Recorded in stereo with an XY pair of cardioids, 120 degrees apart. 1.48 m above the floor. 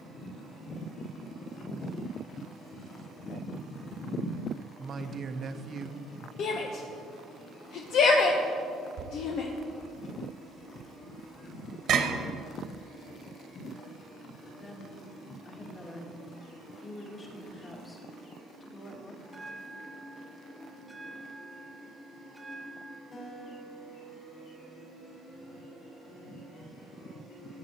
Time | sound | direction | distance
4.8 | a man speaking | 40° right | 0.8 m
6.4 | a shout | 70° left | 0.9 m
9.0 | knocking | 65° right | 1.3 m
14.6 | a woman speaking | 25° left | 2 m
19.2 | a bell | 10° right | 0.8 m
23.1 | a guitar | 35° left | 3.5 m